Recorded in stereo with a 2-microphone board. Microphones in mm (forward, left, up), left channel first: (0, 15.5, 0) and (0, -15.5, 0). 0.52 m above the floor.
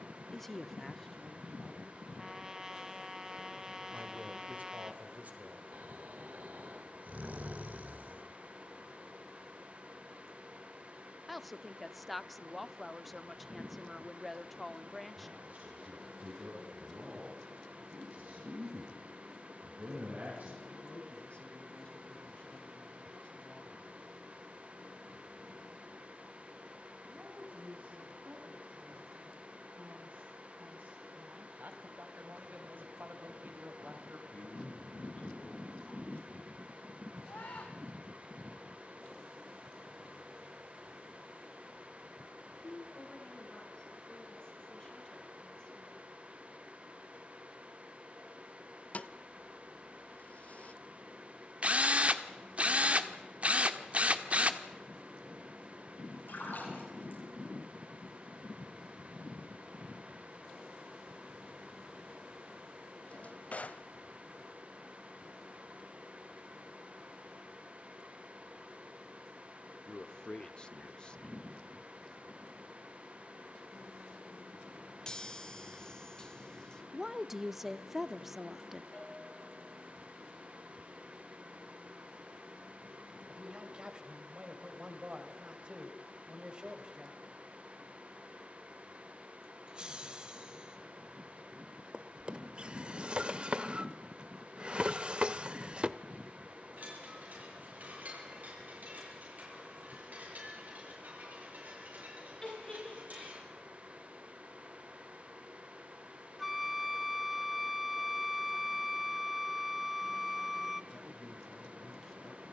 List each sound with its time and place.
0.3 s a man speaking: 5° left (ahead or behind), 0.9 m
2.2 s a trumpet: 15° right (ahead or behind), 1.4 m
3.9 s a man speaking: 50° right (ahead or behind), 2.5 m
5.7 s snoring: 55° right (ahead or behind), 2 m
11.3 s a woman speaking: centre (ahead or behind), 0.7 m
15.2 s a man speaking: 55° right (ahead or behind), 6 m
20.6 s a man speaking: 40° left (ahead or behind), 5 m
27.1 s a woman speaking: 65° right (ahead or behind), 4 m
31.6 s a man speaking: 75° right (ahead or behind), 4 m
34.3 s a man speaking: 50° left (ahead or behind), 9 m
37.3 s a scream: 70° left (ahead or behind), 3 m
42.5 s a woman speaking: 25° left (ahead or behind), 8.5 m
48.9 s a thud: 45° left (ahead or behind), 0.7 m
51.6 s a drill: 45° right (ahead or behind), 1.5 m
56.3 s a splash: 85° left, 10 m
63.0 s a drawer: 50° left (ahead or behind), 0.7 m
69.9 s a man speaking: 30° left (ahead or behind), 0.9 m
75.1 s a chime: 20° left (ahead or behind), 2.5 m
76.9 s a woman speaking: 10° right (ahead or behind), 0.7 m
78.9 s a bell: 30° left (ahead or behind), 6.5 m
83.3 s a man speaking: 30° right (ahead or behind), 3.5 m
89.7 s laughter: 30° right (ahead or behind), 2.5 m
91.9 s a drawer: 35° right (ahead or behind), 0.9 m
96.8 s a chime: 55° right (ahead or behind), 9 m
102.4 s a giggle: 20° left (ahead or behind), 8.5 m
106.4 s a flute: 5° right (ahead or behind), 0.6 m
110.9 s a man speaking: 15° left (ahead or behind), 3 m